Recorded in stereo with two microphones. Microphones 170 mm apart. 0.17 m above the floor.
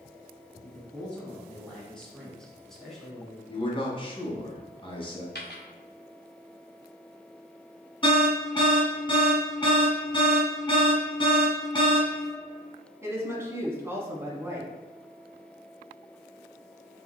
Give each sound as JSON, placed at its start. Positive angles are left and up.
{"t": 0.6, "sound": "a man speaking", "side_deg": 5, "distance_m": 1.3}
{"t": 3.5, "sound": "a man speaking", "side_deg": 30, "distance_m": 1.3}
{"t": 5.3, "sound": "a dropped coin", "side_deg": 85, "distance_m": 1.5}
{"t": 8.0, "sound": "an alarm", "side_deg": 30, "distance_m": 1.5}
{"t": 13.0, "sound": "a woman speaking", "side_deg": -15, "distance_m": 1.2}